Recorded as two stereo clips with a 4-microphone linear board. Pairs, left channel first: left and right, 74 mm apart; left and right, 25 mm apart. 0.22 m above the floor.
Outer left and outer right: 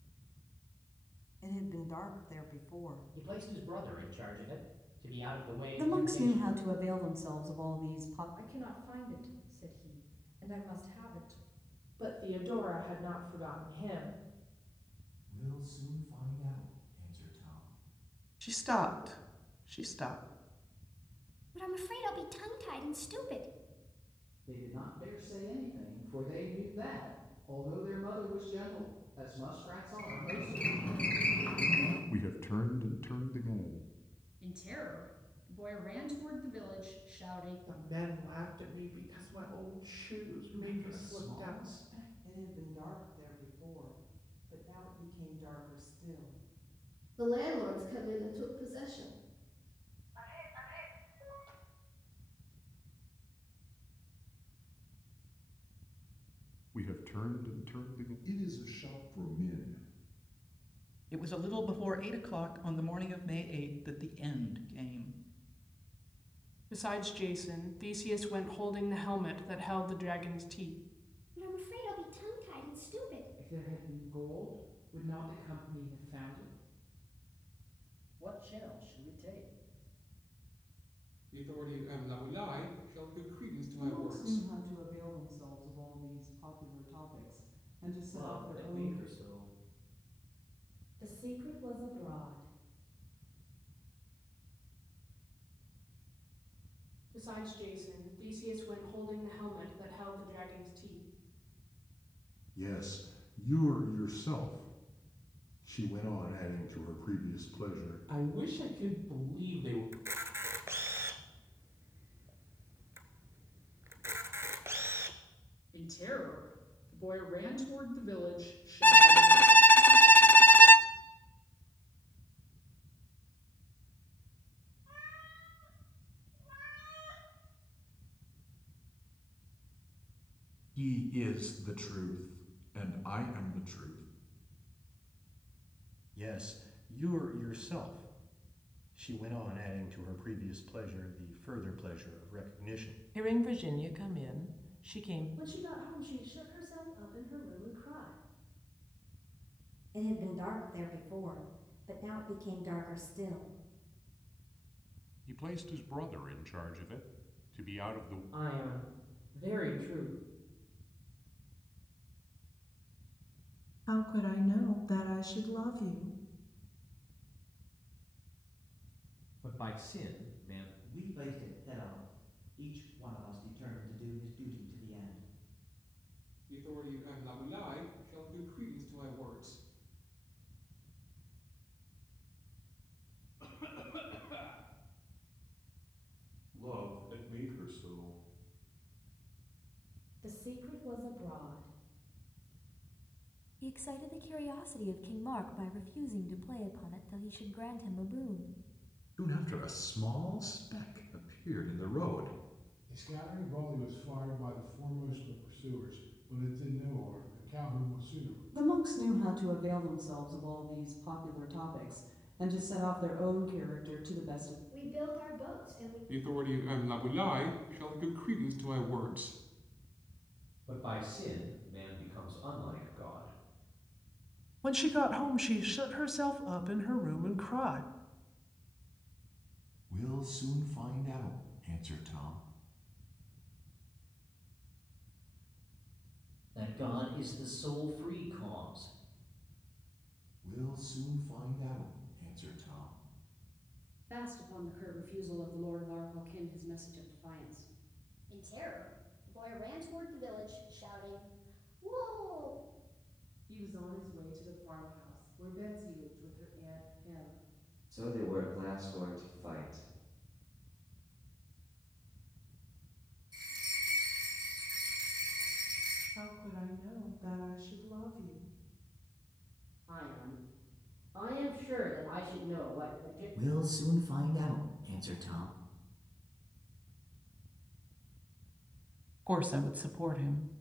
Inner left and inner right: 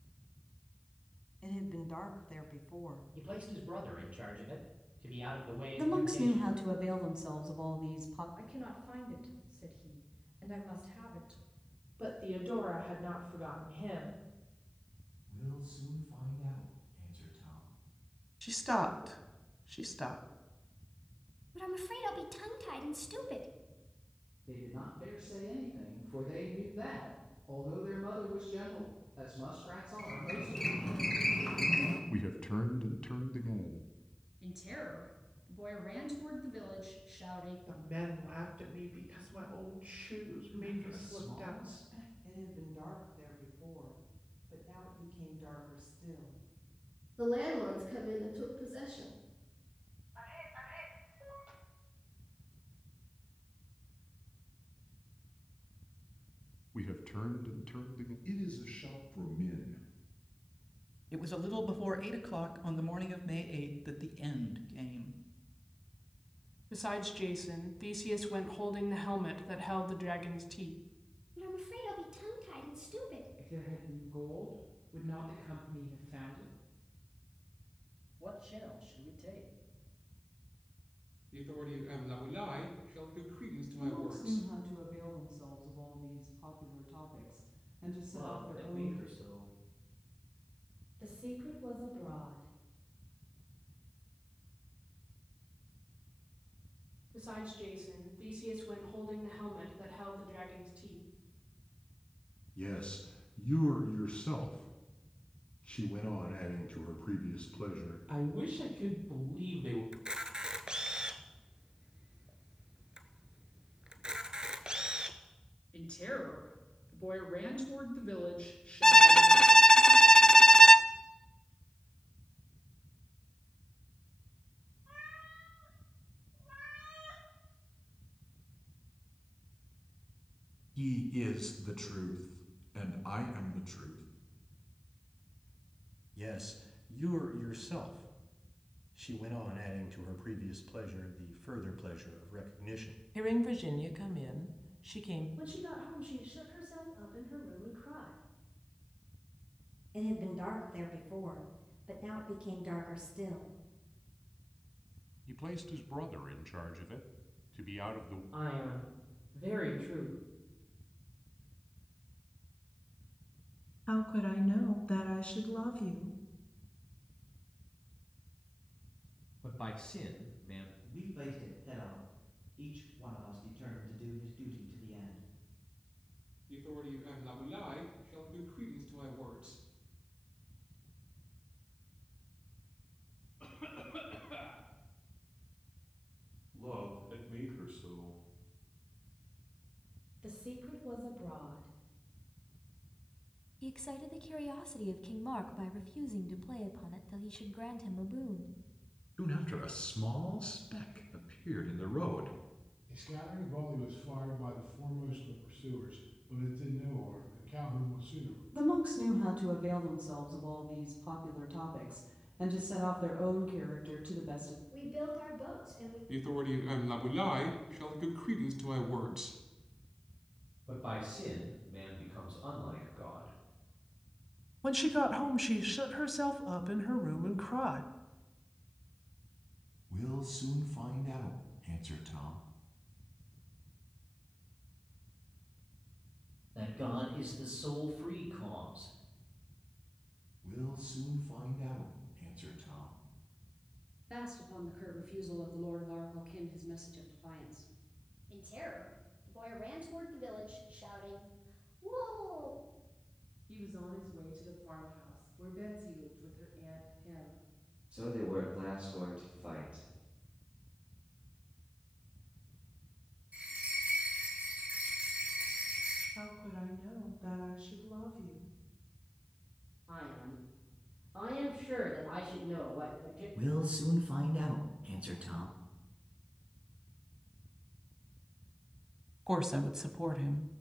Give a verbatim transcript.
It had been dark there before. He placed his brother in charge of it, to be out of the way. The monks knew how to avail themselves of all these po- I cannot find it, said he, and I must have it. But Theodora had not forgotten him. We'll soon find out, answered Tom. She stopped. She stopped. But I'm afraid I'll be tongue-tied and stupid. They did not dare say anything, for they knew that, although their mother was gentle, as muskrats are most of them. We have turned and turned again. In terror, the boy ran toward the village, shouting, The men laughed at me because my old shoes made me slip down. It had been dark there before, but now it became darker still. The landlords come in and took possession. I'm hit, I'm hit. We have turned and turned again. It is a shop for men. It was a little before eight o'clock on the morning of May eighth that the end came. Besides Jason, Theseus went holding the helmet that held the dragon's teeth. But I'm afraid I'll be tongue-tied and stupid. If there had been gold, would not the company have found it? What channel should we take? The authority of Amn-Lawilai shall give credence to my words. Monks knew how to avail themselves of all these popular topics, and to set well, up their own... week or so. The secret was abroad. Besides Jason, Theseus went holding the helmet that held the dragon's teeth. Yes, you're yourself. She went on, adding to her previous pleasure. I wish I could believe they were... In terror, the boy ran toward the village, shouting... He is the truth, and I am the truth. Yes, you're yourself. She went on, adding to her previous pleasure the further pleasure of recognition. Hearing Virginia come in, she came. When she got home, she shook herself up in her room and cried. It had been dark there before, but now it became darker still. He placed his brother in charge of it, to be out of the... I am very true. How could I know that I should love you? But by sin, ma'am, we wasted Theron. Each one of us determined to do his duty to the end. The authority of Amn-Lawilai shall give credence to my words. Love had made her so. The secret was abroad. He excited the curiosity of King Mark by refusing to play upon it till he should grant him a boon. Soon after, a small speck appeared in the road. A scattering volley was fired by the foremost of pursuers, but it did no harm, and Calhoun was soon. The monks knew how to avail themselves of all these popular topics, and to set off their own character to the best of... We built our boats, and we... The authority of Amn-Lawilai shall give credence to my words. But by sin, man becomes unlike God. When she got home, she shut herself up in her room and cried. We'll soon find out, answered Tom. That God is the sole free cause. We'll soon find out, answered Tom. Fast upon the curt refusal of the Lord of Arkell came his message of defiance. In terror, the boy ran toward the village, shouting, Whoa! He was on his way to the farmhouse, where Betsy lived with her Aunt Hem. So they were at last going to fight. How could I know that I should love you? I am. I am sure that I should know what... We'll soon find out, answered Tom. Of course I would support him.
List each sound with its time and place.
1.4 s a woman speaking: 40° left (ahead or behind), 1.4 m
3.1 s a man speaking: 70° right (ahead or behind), 6 m
5.8 s a woman speaking: 35° right (ahead or behind), 1.8 m
8.4 s a woman speaking: 45° right (ahead or behind), 4 m
12.0 s a woman speaking: 75° right (ahead or behind), 4.5 m
15.3 s a man speaking: 70° right (ahead or behind), 8 m
18.4 s a woman speaking: 5° right (ahead or behind), 1.3 m
21.6 s a woman speaking: centre (ahead or behind), 1.5 m
24.5 s a woman speaking: 60° right (ahead or behind), 5 m
30.0 s a squeak: 15° left (ahead or behind), 2 m
32.1 s a man speaking: 40° left (ahead or behind), 1.1 m
34.4 s a woman speaking: 10° right (ahead or behind), 4 m
37.7 s a woman speaking: 70° right (ahead or behind), 5 m
40.5 s a man speaking: 85° right, 8.5 m
42.2 s a woman speaking: 75° right (ahead or behind), 5 m
47.2 s a woman speaking: 65° right (ahead or behind), 3.5 m
50.1 s a man speaking: 80° right, 8 m
56.7 s a man speaking: 30° left (ahead or behind), 1.4 m
58.2 s a man speaking: 60° left (ahead or behind), 3.5 m
61.1 s a man speaking: 10° left (ahead or behind), 1.2 m
66.7 s a woman speaking: centre (ahead or behind), 1.2 m
71.4 s a woman speaking: 30° right (ahead or behind), 4.5 m
73.4 s a woman speaking: 70° right (ahead or behind), 3.5 m
78.2 s a man speaking: 35° right (ahead or behind), 4.5 m
81.3 s a man speaking: 60° right (ahead or behind), 4.5 m
83.8 s a woman speaking: 45° right (ahead or behind), 2.0 m
88.1 s a man speaking: 80° right, 7 m
91.0 s a woman speaking: 60° right (ahead or behind), 6.5 m
97.1 s a woman speaking: 70° right (ahead or behind), 6.5 m
102.6 s a man speaking: 55° left (ahead or behind), 1.6 m
108.1 s a man speaking: 65° right (ahead or behind), 7.5 m
109.9 s a camera shutter: 35° right (ahead or behind), 0.9 m
115.7 s a woman speaking: 55° left (ahead or behind), 3.5 m
118.8 s a violin: 30° left (ahead or behind), 0.5 m
124.9 s a cat meowing: 75° right (ahead or behind), 7 m
130.8 s a man speaking: 15° left (ahead or behind), 2.5 m
136.2 s a man speaking: 15° right (ahead or behind), 1.6 m
143.2 s a woman speaking: 15° right (ahead or behind), 1.4 m
145.4 s a woman speaking: 70° right (ahead or behind), 6.5 m
149.9 s a woman speaking: 45° right (ahead or behind), 4.5 m
155.3 s a man speaking: centre (ahead or behind), 1.3 m
158.3 s a man speaking: 70° right (ahead or behind), 5.5 m
163.9 s a woman speaking: 60° left (ahead or behind), 2 m
169.4 s a man speaking: 35° left (ahead or behind), 1.4 m
170.8 s a man speaking: 80° right, 7.5 m
176.5 s a man speaking: 50° right (ahead or behind), 6.5 m
183.4 s a cough: 45° left (ahead or behind), 1.8 m
186.5 s a man speaking: 80° right, 6.5 m
190.2 s a woman speaking: 50° right (ahead or behind), 5 m
193.6 s a woman speaking: 30° left (ahead or behind), 1.1 m
199.2 s a man speaking: 50° left (ahead or behind), 2 m
202.9 s a man speaking: 65° right (ahead or behind), 6 m
208.5 s a woman speaking: 75° right (ahead or behind), 5 m
214.7 s a woman speaking: 25° right (ahead or behind), 4.5 m
216.1 s a man speaking: 20° right (ahead or behind), 1.9 m
220.7 s a man speaking: 80° right, 7.5 m
224.6 s a woman speaking: 5° right (ahead or behind), 1.0 m
229.9 s a man speaking: 10° right (ahead or behind), 1.6 m
236.6 s a man speaking: 80° right, 7 m
240.4 s a man speaking: 70° right (ahead or behind), 5 m
244.1 s a woman speaking: 30° right (ahead or behind), 4 m
248.3 s a woman speaking: 70° right (ahead or behind), 5 m
253.5 s a woman speaking: 60° right (ahead or behind), 3.5 m
257.9 s a man speaking: 55° right (ahead or behind), 7 m
263.3 s a bell: 80° right, 4.5 m
266.1 s a woman speaking: 55° right (ahead or behind), 5.5 m
269.9 s a man speaking: 55° right (ahead or behind), 6 m
273.4 s a man speaking: 60° right (ahead or behind), 3 m
279.3 s a woman speaking: 20° right (ahead or behind), 1.0 m